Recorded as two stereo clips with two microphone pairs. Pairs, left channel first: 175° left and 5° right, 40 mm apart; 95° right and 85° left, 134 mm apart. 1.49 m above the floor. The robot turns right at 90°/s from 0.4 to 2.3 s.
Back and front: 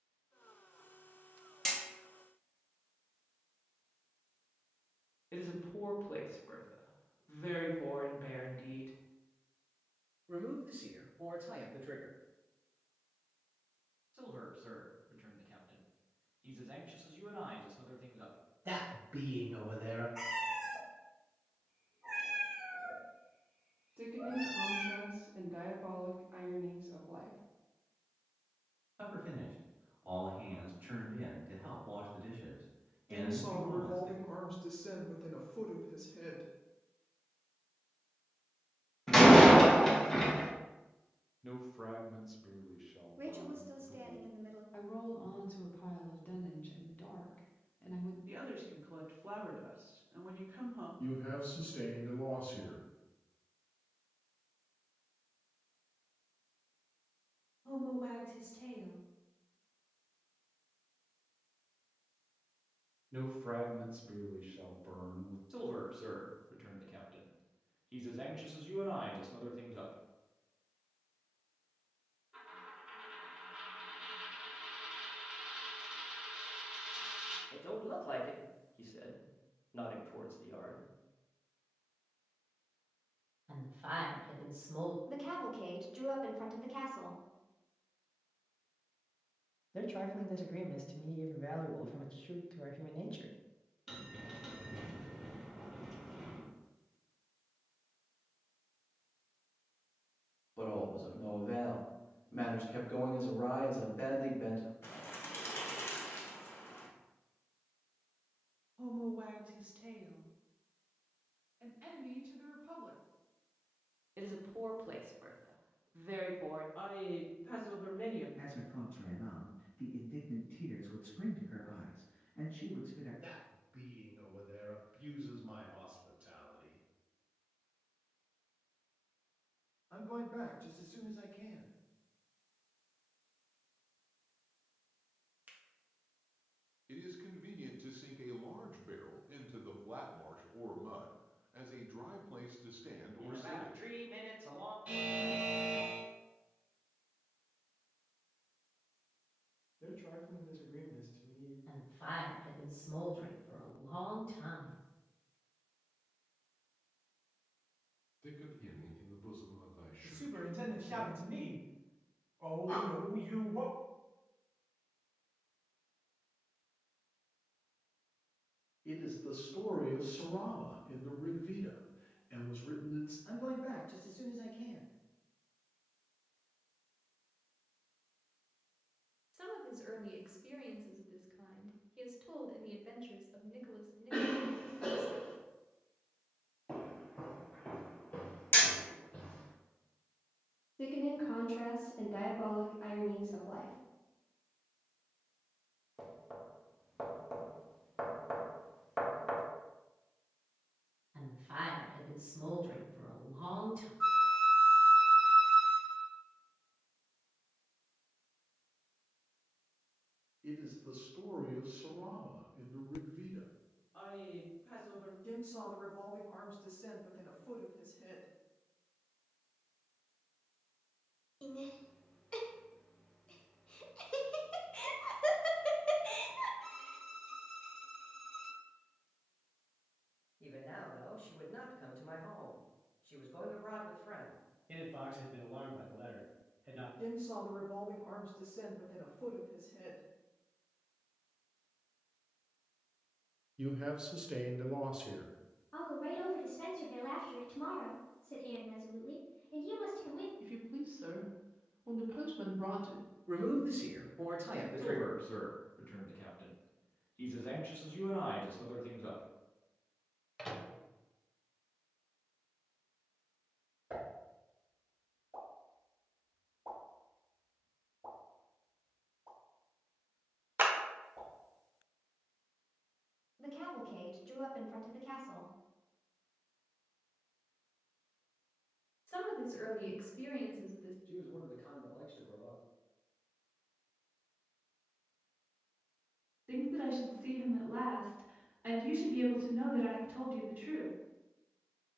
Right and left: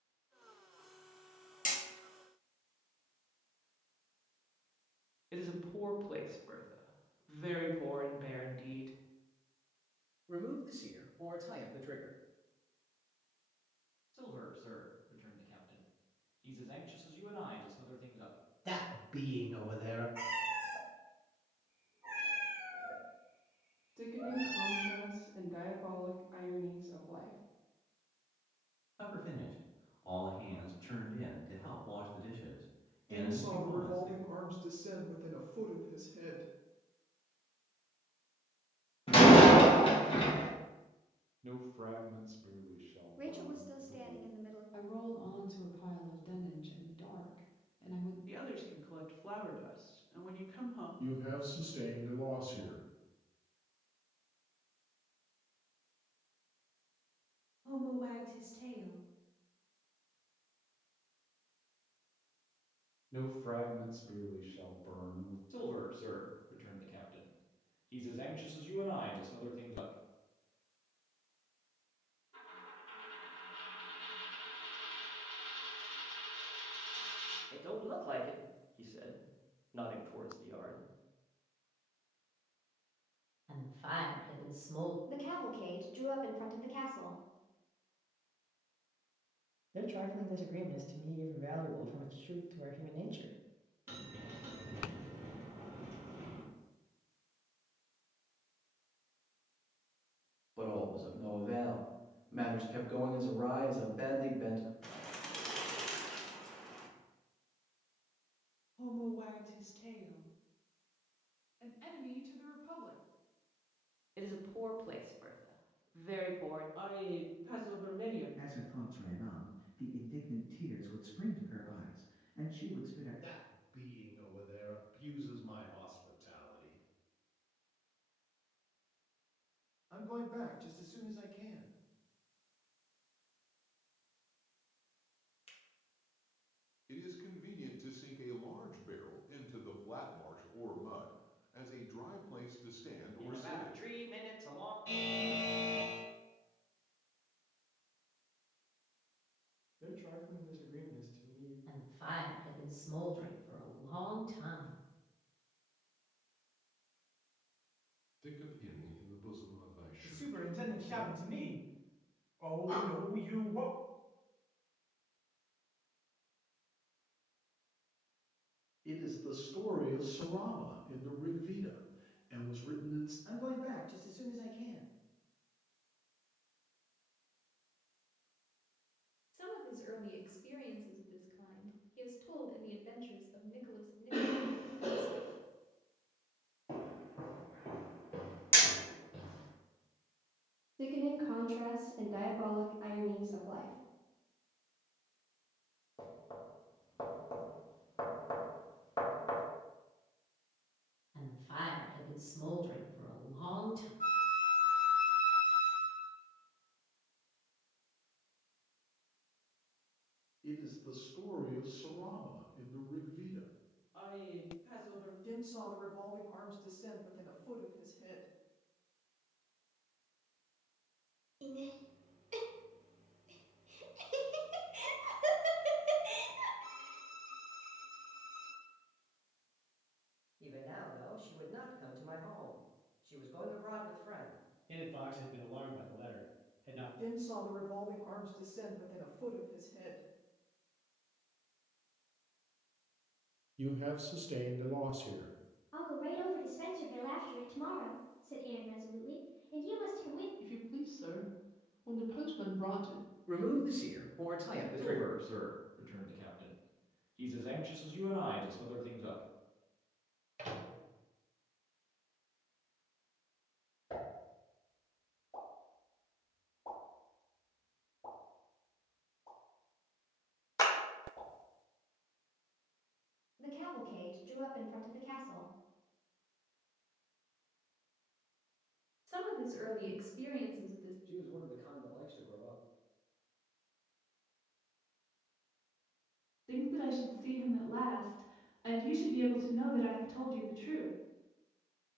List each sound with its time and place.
1.6 s hammering: 105° right, 0.6 m; by 1.8 s 90° right, 0.6 m
5.3 s a woman speaking: straight behind, 0.8 m
10.3 s a man speaking: 25° left, 0.8 m
14.1 s a man speaking: 55° right, 1.5 m
18.6 s a man speaking: straight ahead, 1.5 m
20.1 s a cat meowing: 55° left, 0.8 m
24.0 s a woman speaking: 10° left, 0.7 m
29.0 s a man speaking: 30° right, 1.5 m
33.1 s a woman speaking: 90° left, 0.5 m
39.1 s a door slam: 110° right, 0.7 m
41.4 s a man speaking: 75° left, 0.6 m
43.2 s a woman speaking: 10° left, 0.6 m
44.7 s a woman speaking: 145° right, 0.8 m
48.3 s a woman speaking: 10° right, 0.9 m
51.0 s a man speaking: 145° left, 1.7 m
57.6 s a woman speaking: 160° left, 1.1 m
63.1 s a man speaking: 40° right, 1.2 m
65.5 s a man speaking: 80° right, 0.7 m
72.3 s a dropped coin: 65° right, 1.2 m
77.5 s a man speaking: 160° left, 0.8 m
83.5 s a woman speaking: 10° left, 1.1 m
85.1 s a woman speaking: 85° right, 0.9 m
89.7 s a man speaking: 105° left, 0.7 m
93.9 s a bell: 65° left, 0.9 m
100.6 s a man speaking: 170° left, 1.1 m
104.8 s a bird: straight behind, 0.6 m
108.8 s a woman speaking: 55° right, 0.7 m
111.6 s a woman speaking: 15° right, 1.2 m
114.2 s a woman speaking: 15° left, 0.6 m
116.8 s a woman speaking: 135° left, 0.7 m
118.4 s a man speaking: 160° right, 1.7 m
123.2 s a man speaking: 50° right, 1.4 m
129.9 s a man speaking: 175° left, 1.9 m
135.5 s a finger snap: 50° right, 0.6 m
136.9 s a man speaking: 25° right, 0.5 m
143.2 s a man speaking: 5° right, 1.1 m
144.8 s a buzzer: 25° right, 1.8 m
149.8 s a man speaking: 170° left, 1.4 m
151.7 s a woman speaking: 170° right, 1.8 m
158.2 s a man speaking: 175° left, 1.4 m
160.0 s a woman speaking: 10° left, 1.3 m
162.7 s breathing: 165° right, 2.0 m
168.8 s a man speaking: straight behind, 1.1 m
173.2 s a man speaking: 170° left, 1.8 m
179.3 s a woman speaking: 75° right, 0.9 m
184.1 s a cough: 125° right, 1.0 m
186.7 s footsteps: 130° right, 1.7 m; by 189.5 s 170° left, 2.5 m
188.5 s hammering: 165° right, 1.5 m
190.8 s a woman speaking: 145° left, 0.5 m
196.0 s knocking: 110° right, 0.6 m
201.1 s a woman speaking: 50° right, 1.6 m
204.0 s a flute: 95° right, 0.5 m
210.4 s a man speaking: 40° right, 1.1 m
213.9 s a woman speaking: 175° right, 1.4 m
215.2 s a woman speaking: 150° right, 1.3 m
221.4 s laughter: 110° left, 0.7 m
226.6 s a violin: 105° right, 1.0 m
230.4 s a man speaking: 145° left, 1.2 m
234.7 s a man speaking: 45° left, 0.7 m
237.0 s a woman speaking: 150° left, 1.4 m
243.6 s a man speaking: 60° left, 0.5 m
245.7 s a woman speaking: 160° right, 0.9 m
250.4 s a woman speaking: 40° right, 0.9 m
253.3 s a man speaking: 10° left, 0.7 m
254.8 s a man speaking: 150° left, 1.9 m
260.4 s a microwave: 95° left, 0.6 m
263.9 s a pop: 45° right, 1.8 m
270.6 s a clap: 25° right, 0.6 m
273.4 s a woman speaking: 100° right, 0.9 m
279.1 s a woman speaking: 155° left, 1.4 m
281.1 s a man speaking: 160° left, 1.6 m
286.5 s a woman speaking: 35° right, 1.3 m